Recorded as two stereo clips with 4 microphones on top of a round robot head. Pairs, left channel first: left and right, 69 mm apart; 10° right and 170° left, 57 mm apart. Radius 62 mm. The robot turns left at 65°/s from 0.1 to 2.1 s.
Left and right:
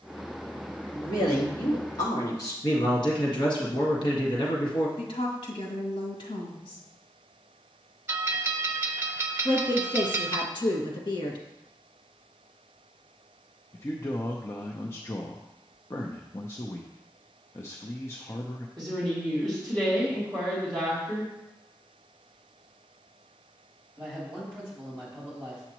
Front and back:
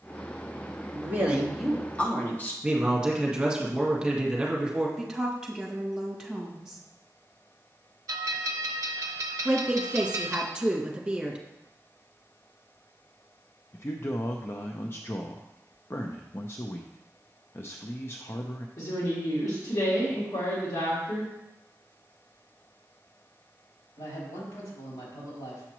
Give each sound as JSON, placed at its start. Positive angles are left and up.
{"t": 0.9, "sound": "a woman speaking", "azimuth_deg": 125, "distance_m": 2.0}
{"t": 2.6, "sound": "a man speaking", "azimuth_deg": 95, "distance_m": 1.6}
{"t": 5.0, "sound": "a woman speaking", "azimuth_deg": 80, "distance_m": 2.0}
{"t": 8.1, "sound": "a bell", "azimuth_deg": -150, "distance_m": 0.6}
{"t": 9.4, "sound": "a woman speaking", "azimuth_deg": 95, "distance_m": 1.8}
{"t": 13.7, "sound": "a man speaking", "azimuth_deg": 35, "distance_m": 0.5}
{"t": 18.8, "sound": "a woman speaking", "azimuth_deg": 0, "distance_m": 2.0}
{"t": 24.0, "sound": "a man speaking", "azimuth_deg": -10, "distance_m": 4.0}